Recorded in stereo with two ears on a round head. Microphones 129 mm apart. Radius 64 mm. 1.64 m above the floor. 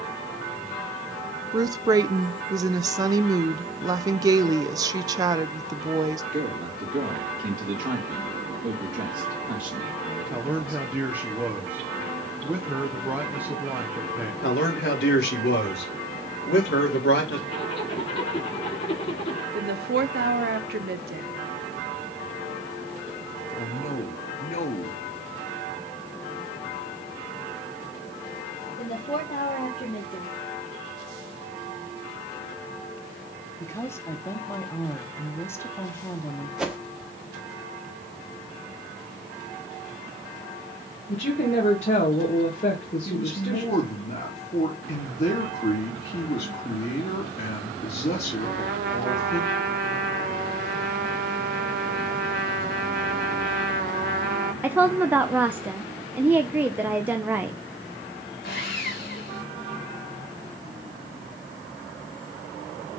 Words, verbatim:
Ruth Brayton was in a sunny mood, laughing gaily as she chatted with the boys. Girl after girl came to the tripod, overdressed, passionate. I learned how dear she was. With her, the brightness of life had passed. I learned how dear she was. With her, the brightness... In the fourth hour after midday. Oh, no, no. In the fourth hour after midday. Because I bent my arm and rested my hand on my... But you can never tell what will affect the superstition. It was more than that, for in their creed, he was creator and possessor of all things. I told him about Rasta, and he agreed that I had done right.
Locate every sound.
1.5 s a woman speaking: 25° right (ahead or behind), 0.5 m
6.3 s a man speaking: 60° right (ahead or behind), 2.0 m
10.3 s a man speaking: 10° right (ahead or behind), 1.0 m
14.4 s a man speaking: 80° left, 2.5 m
17.5 s a zipper: 40° left (ahead or behind), 3.5 m
19.6 s a woman speaking: 75° right (ahead or behind), 0.8 m
23.5 s a man speaking: 50° left (ahead or behind), 1.0 m
28.8 s a woman speaking: 35° left (ahead or behind), 1.7 m
33.6 s a woman speaking: 20° left (ahead or behind), 1.0 m
36.6 s a whoosh: 5° right (ahead or behind), 1.2 m
41.1 s a woman speaking: 45° left (ahead or behind), 1.7 m
43.0 s a man speaking: 45° left (ahead or behind), 2.5 m
48.4 s a trumpet: 70° right (ahead or behind), 1.5 m
54.6 s a woman speaking: 10° right (ahead or behind), 0.6 m
58.4 s sawing: 80° left, 1.9 m